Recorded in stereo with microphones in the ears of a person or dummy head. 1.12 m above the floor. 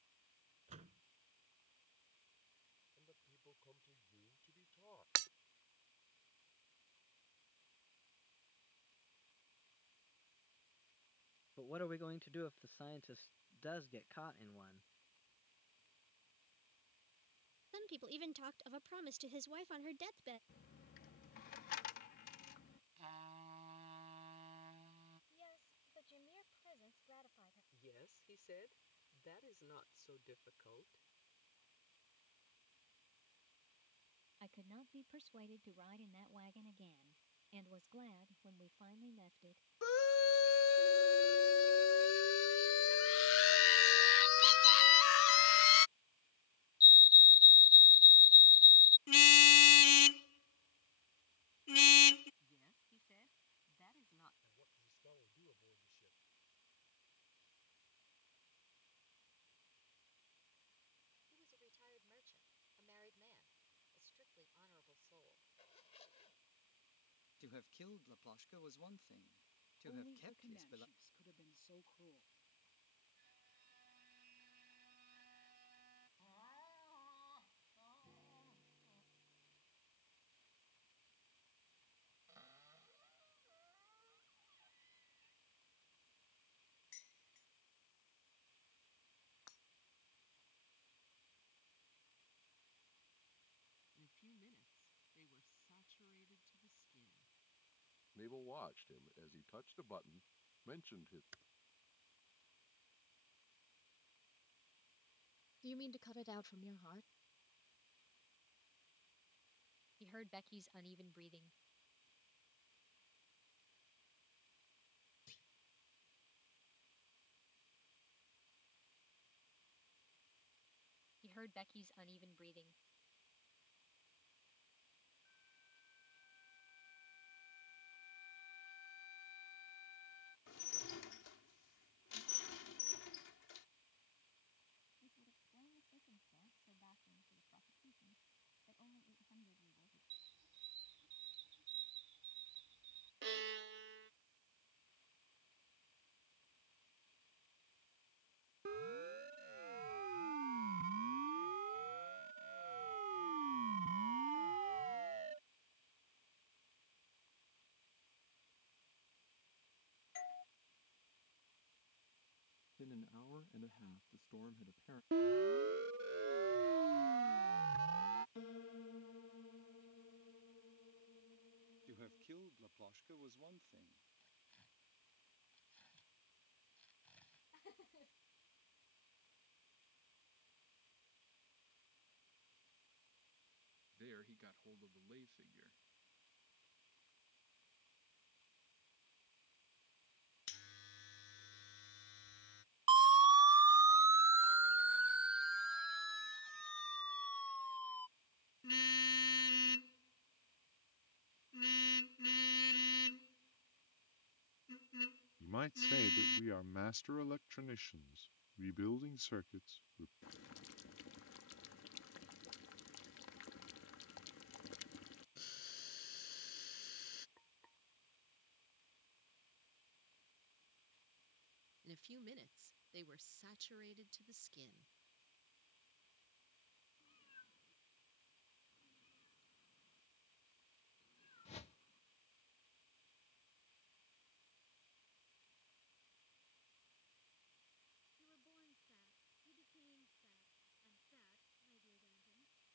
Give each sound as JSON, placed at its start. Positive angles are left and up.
{"t": 0.7, "sound": "a door slam", "side_deg": -40}
{"t": 3.0, "sound": "a man speaking", "side_deg": 5}
{"t": 5.2, "sound": "breaking glass", "side_deg": -70}
{"t": 11.6, "sound": "a man speaking", "side_deg": 5}
{"t": 17.7, "sound": "a woman speaking", "side_deg": -35}
{"t": 20.5, "sound": "a dropped coin", "side_deg": 35}
{"t": 23.0, "sound": "a trumpet", "side_deg": -40}
{"t": 25.3, "sound": "a woman speaking", "side_deg": 30}
{"t": 27.7, "sound": "a woman speaking", "side_deg": 45}
{"t": 34.4, "sound": "a woman speaking", "side_deg": -40}
{"t": 39.8, "sound": "a scream", "side_deg": 60}
{"t": 46.8, "sound": "a fire alarm", "side_deg": 15}
{"t": 49.1, "sound": "a car horn", "side_deg": 80}
{"t": 52.4, "sound": "a woman speaking", "side_deg": 5}
{"t": 54.4, "sound": "a man speaking", "side_deg": 75}
{"t": 61.3, "sound": "a woman speaking", "side_deg": -15}
{"t": 65.6, "sound": "a zipper", "side_deg": 25}
{"t": 67.4, "sound": "a man speaking", "side_deg": 80}
{"t": 69.9, "sound": "a woman speaking", "side_deg": 35}
{"t": 73.2, "sound": "a violin", "side_deg": -55}
{"t": 76.2, "sound": "crying", "side_deg": 20}
{"t": 78.0, "sound": "a guitar", "side_deg": -20}
{"t": 82.3, "sound": "a cupboard door", "side_deg": -20}
{"t": 86.9, "sound": "dishes clattering", "side_deg": 60}
{"t": 89.5, "sound": "breaking glass", "side_deg": 70}
{"t": 94.0, "sound": "a woman speaking", "side_deg": 40}
{"t": 98.2, "sound": "a man speaking", "side_deg": 10}
{"t": 101.3, "sound": "typing on a keyboard", "side_deg": -15}
{"t": 105.6, "sound": "a woman speaking", "side_deg": 15}
{"t": 110.0, "sound": "a woman speaking", "side_deg": 0}
{"t": 115.3, "sound": "a clunk", "side_deg": 40}
{"t": 121.2, "sound": "a woman speaking", "side_deg": 5}
{"t": 125.2, "sound": "a flute", "side_deg": 80}
{"t": 130.5, "sound": "dishes clattering", "side_deg": 65}
{"t": 135.0, "sound": "a woman speaking", "side_deg": 35}
{"t": 140.1, "sound": "a squeak", "side_deg": -35}
{"t": 143.2, "sound": "a violin", "side_deg": -50}
{"t": 148.7, "sound": "a siren", "side_deg": -55}
{"t": 160.2, "sound": "a doorbell", "side_deg": 55}
{"t": 162.8, "sound": "a man speaking", "side_deg": 65}
{"t": 165.1, "sound": "a siren", "side_deg": -55}
{"t": 168.3, "sound": "a piano", "side_deg": 75}
{"t": 171.9, "sound": "a man speaking", "side_deg": -55}
{"t": 174.2, "sound": "tearing paper", "side_deg": 5}
{"t": 177.5, "sound": "laughter", "side_deg": 45}
{"t": 183.9, "sound": "a man speaking", "side_deg": -60}
{"t": 190.5, "sound": "a buzzer", "side_deg": 70}
{"t": 192.9, "sound": "a siren", "side_deg": -30}
{"t": 198.6, "sound": "a car horn", "side_deg": 20}
{"t": 205.4, "sound": "a man speaking", "side_deg": 70}
{"t": 210.2, "sound": "boiling", "side_deg": 70}
{"t": 215.3, "sound": "boiling", "side_deg": 45}
{"t": 217.4, "sound": "frying", "side_deg": 0}
{"t": 221.8, "sound": "a woman speaking", "side_deg": -55}
{"t": 227.0, "sound": "a cat meowing", "side_deg": 30}
{"t": 231.4, "sound": "a whoosh", "side_deg": 30}
{"t": 238.2, "sound": "a woman speaking", "side_deg": 10}